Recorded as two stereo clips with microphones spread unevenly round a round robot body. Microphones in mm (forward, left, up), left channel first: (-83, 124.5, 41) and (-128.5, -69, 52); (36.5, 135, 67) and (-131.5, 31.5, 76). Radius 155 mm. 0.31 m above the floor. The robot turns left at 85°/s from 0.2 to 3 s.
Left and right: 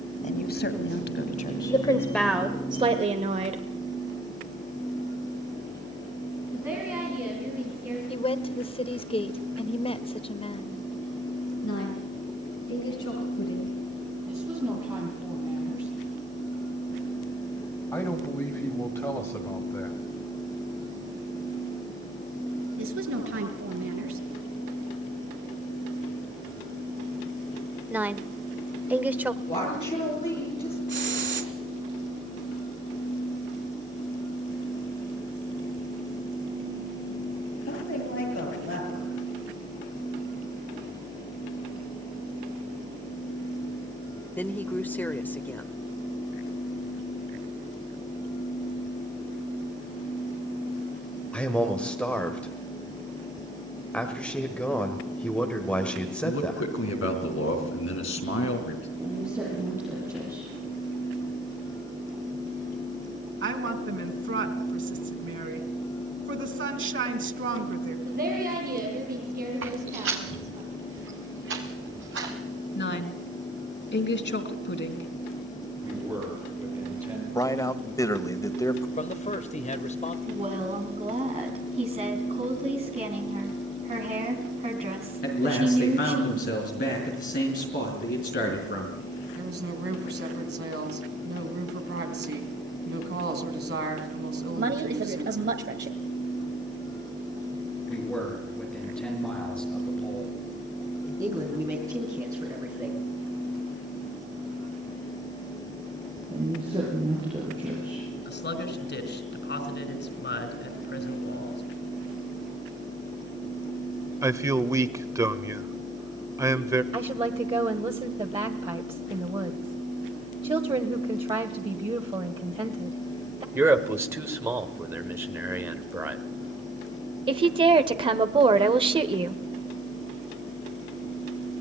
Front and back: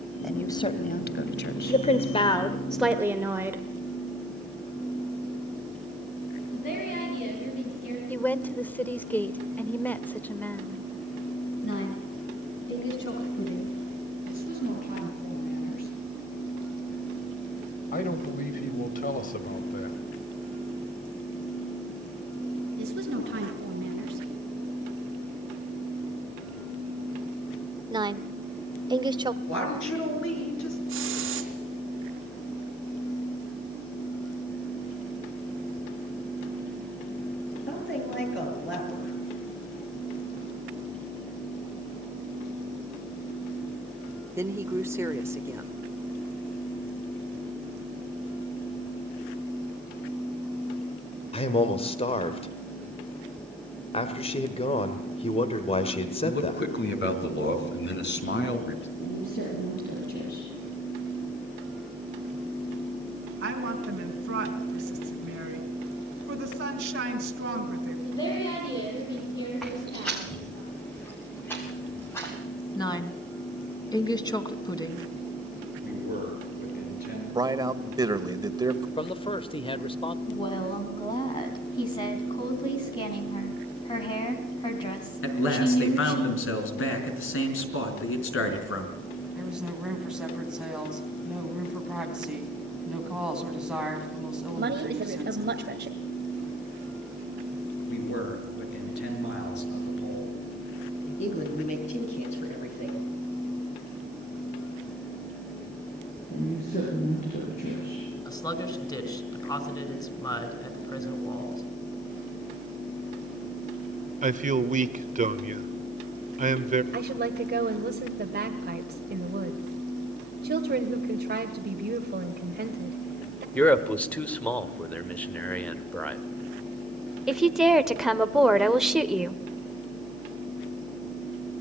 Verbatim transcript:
Then you certainly ought to go to church. The prince bowed, slightly annoyed. The very idea of your being serious. He went to the city's gate, and he met such a man. Nein, den ist doch bitte. Es ist noch time for manners. I don't believe he will tell us about that. This was no time for manners. Nein. English chop. Why don't you leave? Just. Nothing like a leper. Then he grew serious again. I am almost starved. After she had gone, he wondered why she had said that. He looked quickly about the loaf, and then a smile. You certainly want to go to church. I want them in front, persisted Mary, for the sun shines stronger there. The very idea of being scared of those cows. Nine. English chocolate pudding. You were, but cried out bitterly that there. From the first, he had responded. Well, I'm glad, he said, coldly scanning her. Her hair, her dress. At last they found she... themselves back at the same spot they had started from. There was no room for separate sales, no room for privacy, no calls were desired. Money is the root of much friendship. We were within ten miles of the pole. In England, we make tin cans for everything. And you certainly want to go to church. A sluggish ditch deposited its mud at the prison walls. I feel weak, Donia. I am very... I should like to go and listen to the bagpipes in the woods. Children who contrive to be beautiful and contented. Europe was too small for their missionary enterprise. If you dare to come aboard, I will shoot you.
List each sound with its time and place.
0.2 s a woman speaking: 125° left, 2 m; by 1.8 s 10° right, 2 m
1.7 s a woman speaking: 40° left, 1.2 m; by 3.6 s 75° right, 1.2 m
6.5 s a woman speaking: 25° right, 3.5 m
8.1 s a woman speaking: 100° left, 1.4 m
11.6 s a woman speaking: 45° left, 3.5 m
14.2 s a woman speaking: 25° right, 7.5 m
17.9 s a man speaking: straight ahead, 2.0 m
22.8 s a woman speaking: 100° right, 5 m
27.9 s a woman speaking: straight behind, 0.9 m
29.5 s a woman speaking: 5° left, 7 m
30.9 s a hiss: 125° right, 3.5 m
37.7 s a woman speaking: 55° left, 8 m
44.4 s a woman speaking: 140° left, 0.9 m
51.3 s a man speaking: straight ahead, 1.5 m
56.2 s a man speaking: 55° left, 4.5 m
59.0 s a woman speaking: 20° right, 8 m
63.4 s a woman speaking: 110° right, 4 m
68.0 s a woman speaking: 45° right, 8 m
69.6 s footsteps: 60° right, 1.8 m; by 72.3 s 50° right, 4.5 m
72.8 s a woman speaking: 100° left, 3 m
75.8 s a man speaking: 25° right, 8 m
77.3 s a man speaking: 145° left, 1.9 m
79.0 s a man speaking: 70° left, 1.5 m
80.3 s a woman speaking: 35° right, 3 m
85.2 s a man speaking: 20° left, 4.5 m
89.3 s a woman speaking: 60° right, 3.5 m
94.6 s a woman speaking: 115° right, 1.6 m
97.9 s a man speaking: 10° right, 4.5 m
101.1 s a man speaking: 25° right, 5 m
106.3 s a woman speaking: 30° right, 5.5 m
108.2 s a man speaking: 100° left, 4.5 m
114.2 s a man speaking: 175° right, 1.3 m
116.9 s a woman speaking: 160° right, 1.7 m
123.5 s a man speaking: 35° right, 1.4 m
127.3 s a woman speaking: 60° right, 1.0 m